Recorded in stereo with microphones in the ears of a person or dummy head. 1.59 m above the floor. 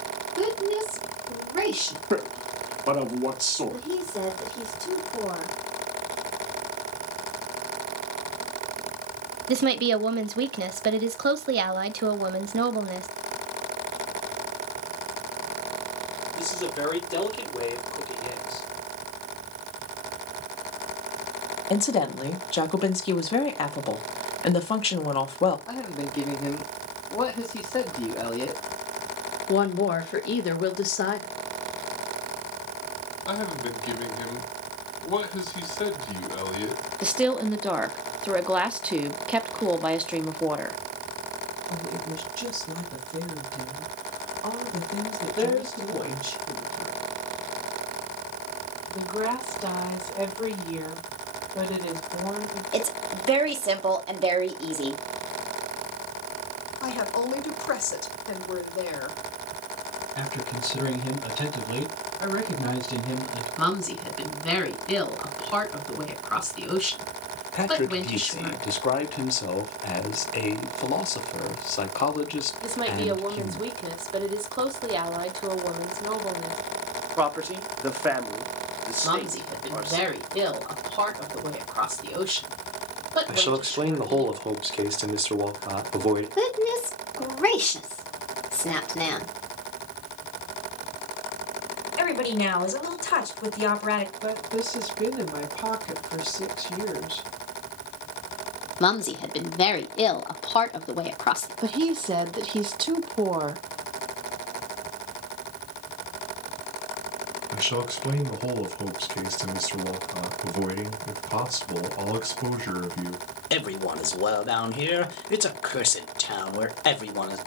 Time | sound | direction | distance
0.4 | a woman speaking | 45° right (ahead or behind) | 2.5 m
2.1 | a man speaking | 25° right (ahead or behind) | 0.9 m
3.7 | a woman speaking | 25° right (ahead or behind) | 3 m
9.5 | a woman speaking | 50° right (ahead or behind) | 0.6 m
16.4 | a man speaking | 20° left (ahead or behind) | 1.9 m
21.7 | a woman speaking | 25° left (ahead or behind) | 1.1 m
25.7 | a man speaking | 20° left (ahead or behind) | 0.9 m
29.5 | a woman speaking | 50° left (ahead or behind) | 0.6 m
33.2 | a man speaking | 30° left (ahead or behind) | 2 m
37.0 | a woman speaking | 5° right (ahead or behind) | 0.7 m
41.7 | a woman speaking | 55° right (ahead or behind) | 3 m
45.4 | a woman speaking | 15° left (ahead or behind) | 2.5 m
48.9 | a woman speaking | 25° right (ahead or behind) | 3 m
52.7 | a woman speaking | 35° right (ahead or behind) | 1.1 m
56.8 | a woman speaking | 70° left (ahead or behind) | 1.3 m
60.1 | a man speaking | 50° right (ahead or behind) | 3.5 m
63.6 | a woman speaking | 10° right (ahead or behind) | 3.5 m
67.5 | a man speaking | 45° left (ahead or behind) | 1.0 m
72.6 | a woman speaking | 30° right (ahead or behind) | 1.1 m
77.2 | a man speaking | 15° right (ahead or behind) | 1.0 m
79.0 | a woman speaking | 30° right (ahead or behind) | 3 m
83.3 | a man speaking | 35° right (ahead or behind) | 1.1 m
86.4 | a woman speaking | 5° left (ahead or behind) | 1.7 m
92.0 | a woman speaking | 50° left (ahead or behind) | 1.9 m
94.2 | a woman speaking | 25° right (ahead or behind) | 2.5 m
98.8 | a woman speaking | 35° left (ahead or behind) | 0.8 m
101.6 | a woman speaking | 25° right (ahead or behind) | 0.6 m
107.5 | a man speaking | 55° right (ahead or behind) | 3.5 m
113.5 | a man speaking | 60° left (ahead or behind) | 1.3 m